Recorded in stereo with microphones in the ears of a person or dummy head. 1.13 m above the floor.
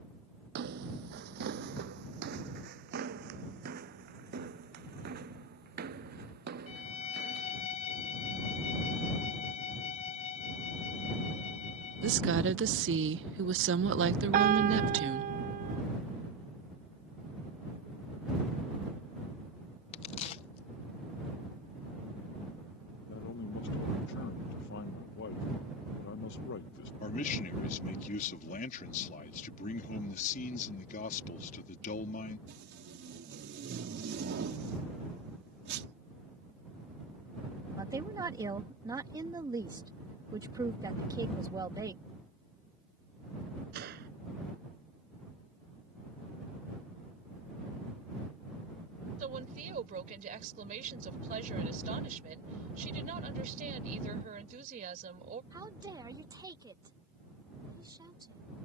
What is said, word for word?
This god of the sea, who was somewhat like the Roman Neptune. That only must have returned to find my wife, but I must write this. Our missionaries make use of lantern slides to bring home the scenes in the Gospels to the dull mind. But they were not ill, not in the least, which proved that the cake was well baked. So when Theo broke into exclamations of pleasure and astonishment, she did not understand either her enthusiasm or... How dare you take it? He shouted.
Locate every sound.
0.6 s footsteps: 55° right (ahead or behind)
6.7 s a violin: 35° left (ahead or behind)
12.0 s a woman speaking: 55° right (ahead or behind)
14.3 s a piano: 50° right (ahead or behind)
19.9 s a crack: 35° left (ahead or behind)
23.1 s a man speaking: 65° left (ahead or behind)
27.0 s a man speaking: 40° left (ahead or behind)
32.5 s tape being pulled: 55° right (ahead or behind)
37.8 s a woman speaking: 20° right (ahead or behind)
43.8 s a gunshot: 55° right (ahead or behind)
49.2 s a woman speaking: 45° right (ahead or behind)
55.5 s a woman speaking: 15° right (ahead or behind)